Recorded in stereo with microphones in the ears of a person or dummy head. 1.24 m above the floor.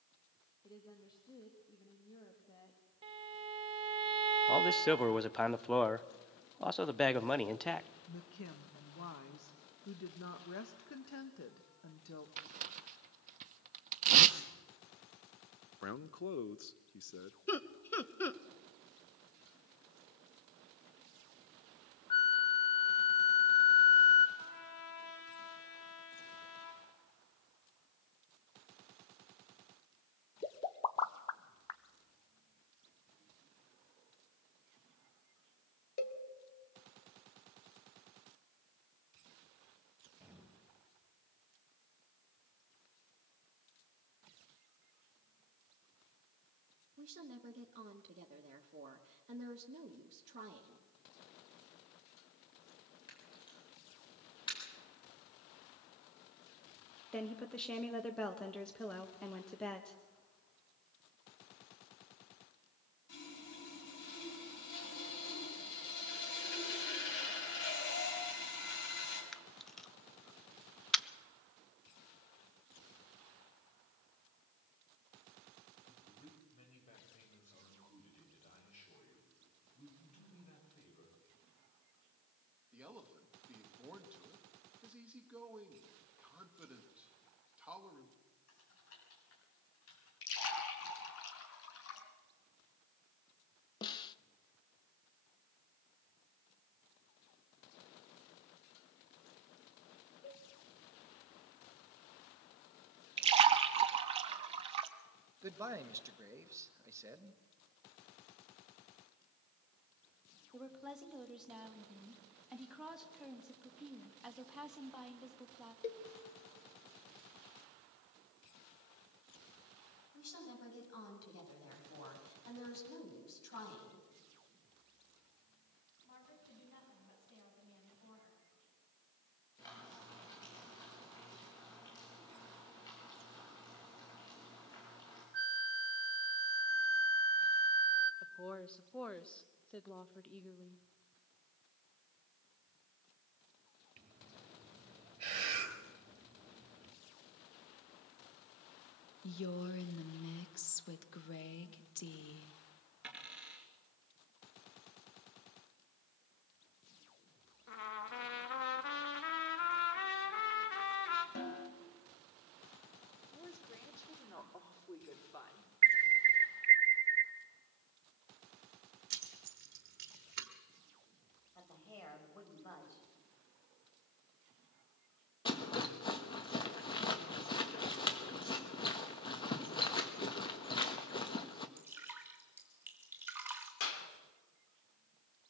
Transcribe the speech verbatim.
It is understood, even in Europe, that all this silver was upon the floor, also the bag of money intact. McKim and Wise, who did not rest contented until... Brown clothes, he said. We shall never get on together, therefore, and there is no use trying. Then he put the chamois leather belt under his pillow and went to bed. Great many back payments are included in it, I assure you. Will you do me that favor? The elephant, being born to it, is easygoing, confident, tolerant. Goodbye, Mister Graves, I said. There were pleasant odors now within, and he crossed currents of perfume as though passing by invisible flowers. We shall never get on together, therefore, and there is no use trying. Margaret could do nothing but stare at the man before her. Of course, of course, said Lawford eagerly. You're in the mix with Greg D. Laura's grandchildren are awfully good fun. But the hair wouldn't budge.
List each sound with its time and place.
0.6 s a woman speaking: 25° left (ahead or behind), 2.0 m
3.0 s a violin: 30° right (ahead or behind), 1.3 m
4.5 s a man speaking: 10° left (ahead or behind), 0.5 m
8.1 s a woman speaking: 75° left (ahead or behind), 1.2 m
12.4 s tearing paper: 40° right (ahead or behind), 0.9 m
15.8 s a man speaking: 75° left (ahead or behind), 0.7 m
17.5 s laughter: 15° left (ahead or behind), 1.1 m
22.1 s a flute: 30° left (ahead or behind), 0.8 m
24.4 s a trumpet: 60° left (ahead or behind), 5 m
30.4 s a pop: 30° left (ahead or behind), 0.7 m
36.0 s a cowbell: 55° left (ahead or behind), 2.5 m
40.2 s an explosion: 5° right (ahead or behind), 6 m
47.0 s a woman speaking: 40° right (ahead or behind), 1.5 m
53.1 s a camera shutter: 25° left (ahead or behind), 4 m
57.1 s a woman speaking: 5° left (ahead or behind), 1.4 m
63.1 s sawing: 65° left (ahead or behind), 7 m
69.3 s a camera shutter: 5° left (ahead or behind), 0.8 m
75.8 s a man speaking: 40° left (ahead or behind), 6 m
82.7 s a man speaking: 5° right (ahead or behind), 2.5 m
88.5 s typing on a keyboard: 80° left, 6.5 m
90.2 s a splash: 75° left (ahead or behind), 4 m
93.8 s a snare drum: 25° left (ahead or behind), 0.8 m
100.2 s a cowbell: 20° left (ahead or behind), 3 m
103.2 s a splash: 30° right (ahead or behind), 0.8 m
105.4 s a man speaking: 15° right (ahead or behind), 1.6 m
110.5 s a woman speaking: centre (ahead or behind), 2.5 m
115.8 s a cowbell: 40° left (ahead or behind), 2 m
120.1 s a woman speaking: 85° left, 9 m
126.0 s a woman speaking: 55° left (ahead or behind), 8 m
129.6 s frying: 20° left (ahead or behind), 9 m
135.3 s a flute: 55° right (ahead or behind), 1.1 m
138.2 s a woman speaking: 10° left (ahead or behind), 0.9 m
144.0 s breathing: 30° right (ahead or behind), 2.5 m
149.2 s a woman speaking: 70° left (ahead or behind), 1.4 m
153.0 s a dropped coin: 5° right (ahead or behind), 2.5 m
157.7 s a trumpet: 60° left (ahead or behind), 1.4 m
161.3 s a snare drum: 55° left (ahead or behind), 4.5 m
163.3 s a woman speaking: 20° left (ahead or behind), 3.5 m
165.8 s an alarm: 40° right (ahead or behind), 0.9 m
169.1 s keys jangling: 55° right (ahead or behind), 1.5 m
171.6 s a woman speaking: 15° left (ahead or behind), 5.5 m
175.4 s a rattle: 25° left (ahead or behind), 1.4 m
181.8 s dripping: 10° right (ahead or behind), 2.5 m
183.8 s a clap: 75° left (ahead or behind), 3.5 m